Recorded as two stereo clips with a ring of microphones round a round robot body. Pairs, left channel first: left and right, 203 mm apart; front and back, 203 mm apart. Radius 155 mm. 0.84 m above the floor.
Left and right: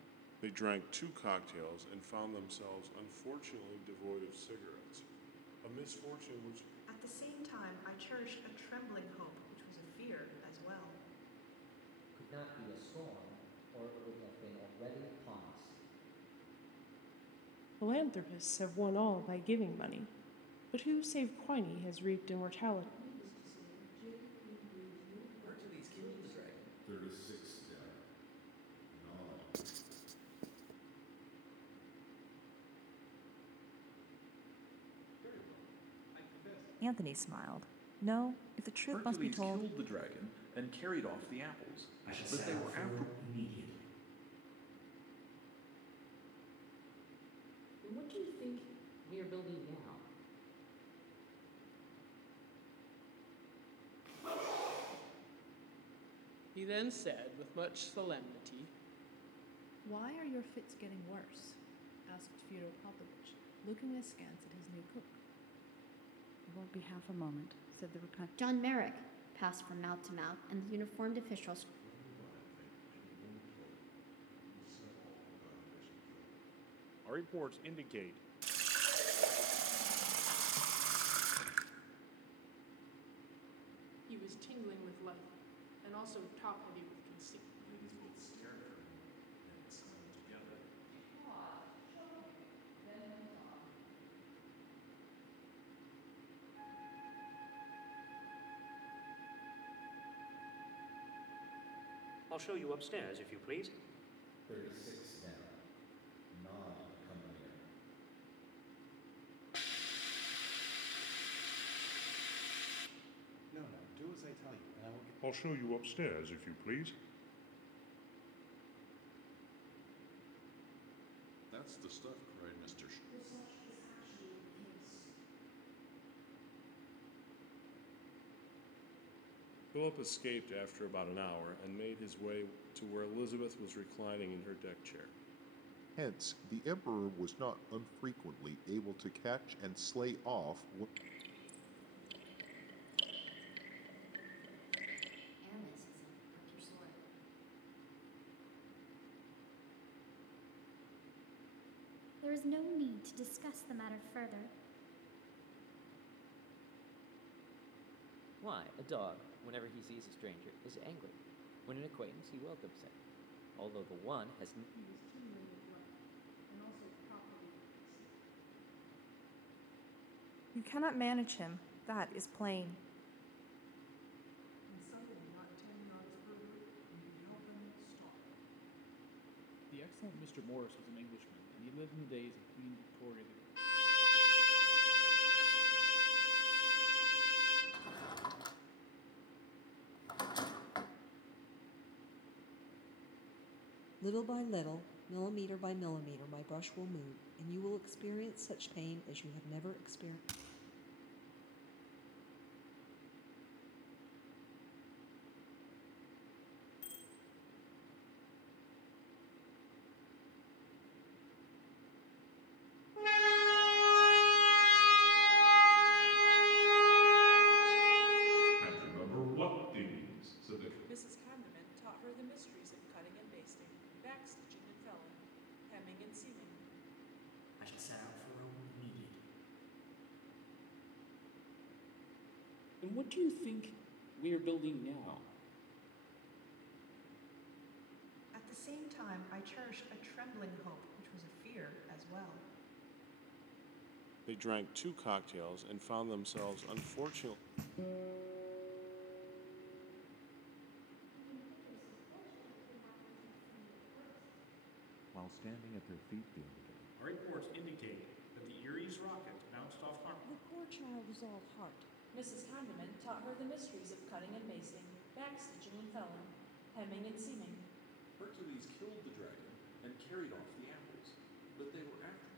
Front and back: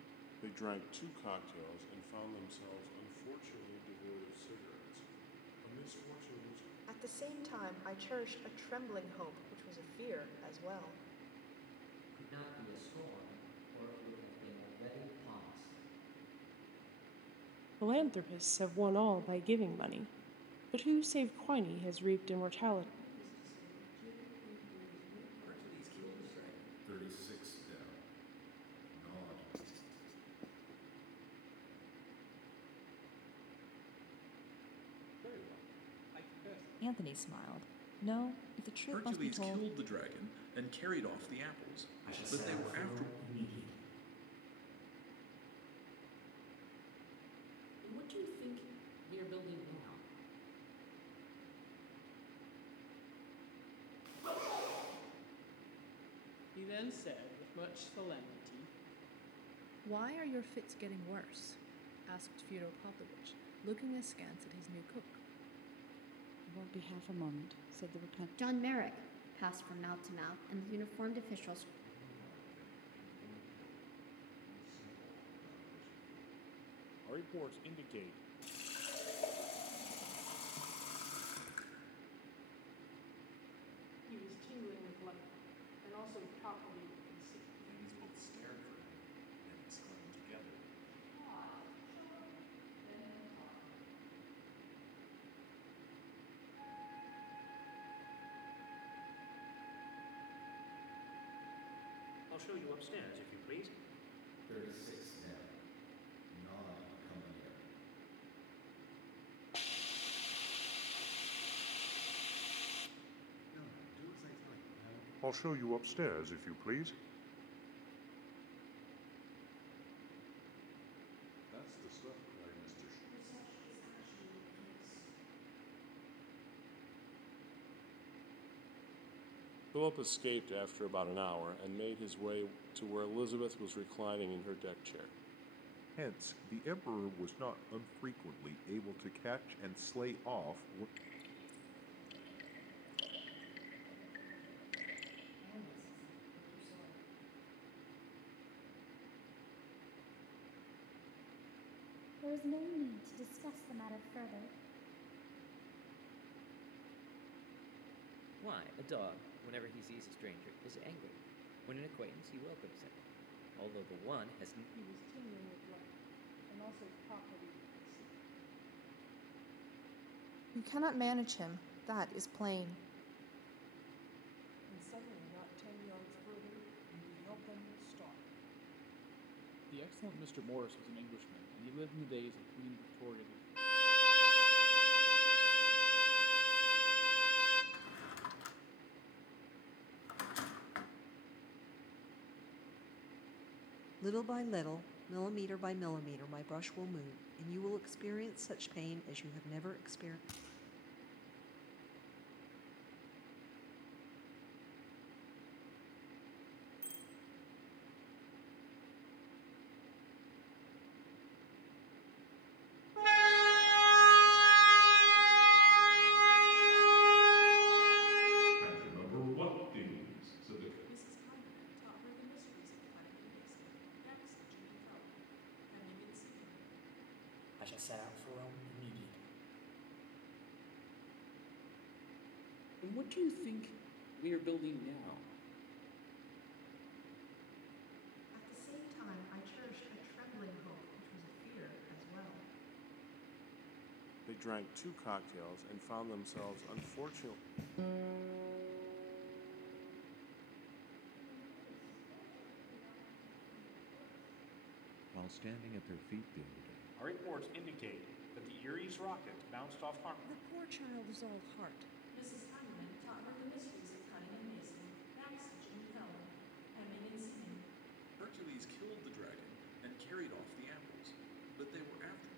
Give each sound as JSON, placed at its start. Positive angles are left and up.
{"t": 0.4, "sound": "a man speaking", "azimuth_deg": -75, "distance_m": 0.8}
{"t": 6.9, "sound": "a woman speaking", "azimuth_deg": 110, "distance_m": 3.5}
{"t": 12.2, "sound": "a man speaking", "azimuth_deg": -165, "distance_m": 3.5}
{"t": 17.8, "sound": "a woman speaking", "azimuth_deg": 130, "distance_m": 0.8}
{"t": 23.0, "sound": "a woman speaking", "azimuth_deg": -155, "distance_m": 9.5}
{"t": 25.5, "sound": "a man speaking", "azimuth_deg": -145, "distance_m": 3.5}
{"t": 26.9, "sound": "a man speaking", "azimuth_deg": 165, "distance_m": 8.5}
{"t": 29.5, "sound": "writing", "azimuth_deg": -95, "distance_m": 0.7}
{"t": 35.2, "sound": "a man speaking", "azimuth_deg": 135, "distance_m": 2.0}
{"t": 36.8, "sound": "a woman speaking", "azimuth_deg": -25, "distance_m": 0.8}
{"t": 38.9, "sound": "a man speaking", "azimuth_deg": -175, "distance_m": 1.7}
{"t": 42.0, "sound": "a man speaking", "azimuth_deg": -150, "distance_m": 8.0}
{"t": 47.8, "sound": "a man speaking", "azimuth_deg": 175, "distance_m": 4.0}
{"t": 54.0, "sound": "a zipper", "azimuth_deg": -175, "distance_m": 7.5}
{"t": 56.5, "sound": "a woman speaking", "azimuth_deg": -55, "distance_m": 1.5}
{"t": 59.9, "sound": "a woman speaking", "azimuth_deg": 140, "distance_m": 0.9}
{"t": 66.5, "sound": "a woman speaking", "azimuth_deg": 160, "distance_m": 0.8}
{"t": 68.4, "sound": "a woman speaking", "azimuth_deg": -135, "distance_m": 1.1}
{"t": 71.8, "sound": "a man speaking", "azimuth_deg": -130, "distance_m": 9.5}
{"t": 77.0, "sound": "a man speaking", "azimuth_deg": -10, "distance_m": 1.0}
{"t": 78.4, "sound": "a running tap", "azimuth_deg": -70, "distance_m": 1.0}
{"t": 84.1, "sound": "a woman speaking", "azimuth_deg": -85, "distance_m": 3.0}
{"t": 87.6, "sound": "a man speaking", "azimuth_deg": 130, "distance_m": 6.5}
{"t": 90.8, "sound": "a woman speaking", "azimuth_deg": -155, "distance_m": 5.5}
{"t": 96.5, "sound": "a flute", "azimuth_deg": -135, "distance_m": 8.5}
{"t": 102.3, "sound": "a man speaking", "azimuth_deg": 0, "distance_m": 3.0}
{"t": 104.5, "sound": "a man speaking", "azimuth_deg": 180, "distance_m": 5.0}
{"t": 109.5, "sound": "a hiss", "azimuth_deg": 60, "distance_m": 1.7}
{"t": 113.5, "sound": "a man speaking", "azimuth_deg": -40, "distance_m": 2.5}
{"t": 115.2, "sound": "a man speaking", "azimuth_deg": 115, "distance_m": 1.1}
{"t": 121.5, "sound": "a man speaking", "azimuth_deg": -105, "distance_m": 2.5}
{"t": 123.1, "sound": "a woman speaking", "azimuth_deg": -145, "distance_m": 7.5}
{"t": 129.7, "sound": "a man speaking", "azimuth_deg": 120, "distance_m": 0.9}
{"t": 136.0, "sound": "a man speaking", "azimuth_deg": -115, "distance_m": 0.6}
{"t": 141.0, "sound": "dripping", "azimuth_deg": -25, "distance_m": 6.5}
{"t": 145.4, "sound": "a woman speaking", "azimuth_deg": -95, "distance_m": 7.0}
{"t": 152.2, "sound": "a woman speaking", "azimuth_deg": -105, "distance_m": 1.2}
{"t": 158.4, "sound": "a man speaking", "azimuth_deg": -150, "distance_m": 0.7}
{"t": 164.8, "sound": "a woman speaking", "azimuth_deg": 125, "distance_m": 2.0}
{"t": 170.6, "sound": "a woman speaking", "azimuth_deg": 150, "distance_m": 0.7}
{"t": 174.7, "sound": "a woman speaking", "azimuth_deg": 120, "distance_m": 4.0}
{"t": 179.7, "sound": "a man speaking", "azimuth_deg": 125, "distance_m": 0.8}
{"t": 183.6, "sound": "a violin", "azimuth_deg": 85, "distance_m": 2.0}
{"t": 187.7, "sound": "a drawer", "azimuth_deg": 20, "distance_m": 0.9}
{"t": 194.0, "sound": "a woman speaking", "azimuth_deg": 85, "distance_m": 0.9}
{"t": 200.3, "sound": "hammering", "azimuth_deg": -75, "distance_m": 5.0}
{"t": 206.8, "sound": "a bicycle bell", "azimuth_deg": 135, "distance_m": 4.0}
{"t": 213.0, "sound": "a siren", "azimuth_deg": 150, "distance_m": 3.0}
{"t": 218.6, "sound": "a man speaking", "azimuth_deg": -135, "distance_m": 8.0}
{"t": 220.9, "sound": "a woman speaking", "azimuth_deg": -50, "distance_m": 4.0}
{"t": 227.6, "sound": "a man speaking", "azimuth_deg": 115, "distance_m": 3.5}
{"t": 232.8, "sound": "a man speaking", "azimuth_deg": 40, "distance_m": 2.0}
{"t": 238.3, "sound": "a woman speaking", "azimuth_deg": -50, "distance_m": 6.0}
{"t": 244.3, "sound": "a man speaking", "azimuth_deg": -65, "distance_m": 0.6}
{"t": 246.4, "sound": "running footsteps", "azimuth_deg": -90, "distance_m": 3.0}
{"t": 247.8, "sound": "a guitar", "azimuth_deg": 150, "distance_m": 0.7}
{"t": 251.1, "sound": "a woman speaking", "azimuth_deg": -110, "distance_m": 4.5}
{"t": 255.1, "sound": "a man speaking", "azimuth_deg": 165, "distance_m": 0.6}
{"t": 257.0, "sound": "a man speaking", "azimuth_deg": 85, "distance_m": 3.0}
{"t": 260.2, "sound": "a woman speaking", "azimuth_deg": 155, "distance_m": 1.0}
{"t": 262.1, "sound": "a woman speaking", "azimuth_deg": -20, "distance_m": 4.0}
{"t": 268.2, "sound": "a man speaking", "azimuth_deg": 160, "distance_m": 2.5}